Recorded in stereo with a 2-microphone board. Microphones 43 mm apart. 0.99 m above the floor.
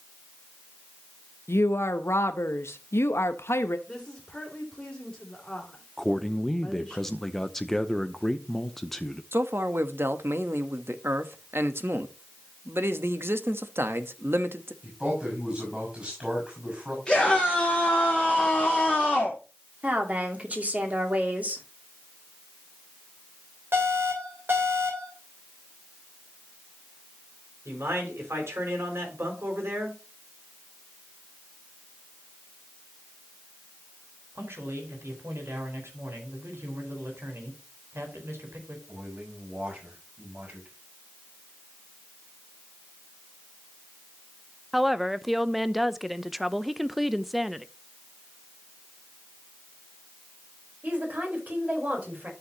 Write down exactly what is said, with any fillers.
You are robbers. You are pirates. This is partly pleasing to the eye. Accordingly, they presently got together a great multitude. So far we've dealt mainly with the earth and its moon. But is the existence of tides limited to... He thought that he was about to start for the front. Go! How then could you stand our ways? Do you mind if I turn in on that bunk over there? Punctually, at the appointed hour next morning, the good-humored little attorney tapped at Mister Pickwick. Boiling water, he muttered. However, if the old man does get into trouble, he can plead insanity. He's the kind of king they want in France.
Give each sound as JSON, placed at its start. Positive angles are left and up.
{"t": 1.5, "sound": "a woman speaking", "side_deg": 75, "distance_m": 0.8}
{"t": 3.9, "sound": "a woman speaking", "side_deg": 15, "distance_m": 3.0}
{"t": 6.0, "sound": "a man speaking", "side_deg": 10, "distance_m": 0.7}
{"t": 9.3, "sound": "a man speaking", "side_deg": -65, "distance_m": 1.1}
{"t": 14.8, "sound": "a man speaking", "side_deg": -25, "distance_m": 6.0}
{"t": 17.1, "sound": "a scream", "side_deg": 20, "distance_m": 2.0}
{"t": 19.8, "sound": "a woman speaking", "side_deg": -40, "distance_m": 2.5}
{"t": 23.7, "sound": "an alarm", "side_deg": -60, "distance_m": 3.5}
{"t": 27.6, "sound": "a man speaking", "side_deg": -75, "distance_m": 5.5}
{"t": 34.4, "sound": "a man speaking", "side_deg": -75, "distance_m": 4.0}
{"t": 38.9, "sound": "a man speaking", "side_deg": -45, "distance_m": 5.5}
{"t": 44.7, "sound": "a woman speaking", "side_deg": -5, "distance_m": 0.6}
{"t": 50.8, "sound": "a woman speaking", "side_deg": -45, "distance_m": 4.0}